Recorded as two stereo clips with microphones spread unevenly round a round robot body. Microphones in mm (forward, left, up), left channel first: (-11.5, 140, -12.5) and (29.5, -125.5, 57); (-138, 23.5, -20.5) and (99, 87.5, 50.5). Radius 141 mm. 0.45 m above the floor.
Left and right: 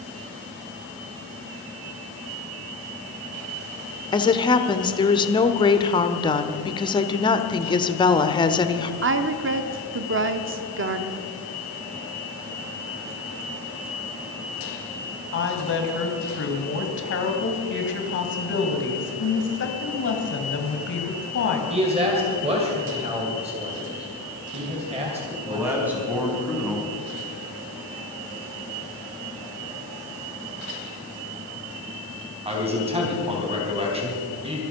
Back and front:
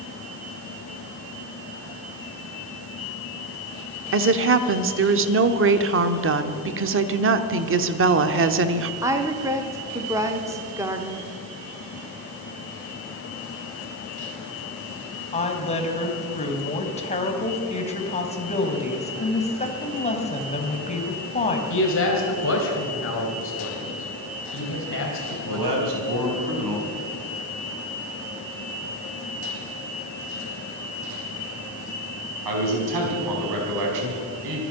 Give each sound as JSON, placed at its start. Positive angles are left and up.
{"t": 4.1, "sound": "a woman speaking", "azimuth_deg": 50, "distance_m": 1.2}
{"t": 9.0, "sound": "a woman speaking", "azimuth_deg": -85, "distance_m": 1.1}
{"t": 15.3, "sound": "a woman speaking", "azimuth_deg": 140, "distance_m": 2.5}
{"t": 21.7, "sound": "a man speaking", "azimuth_deg": -155, "distance_m": 2.5}
{"t": 25.5, "sound": "a man speaking", "azimuth_deg": 5, "distance_m": 4.0}
{"t": 32.5, "sound": "a man speaking", "azimuth_deg": -10, "distance_m": 4.5}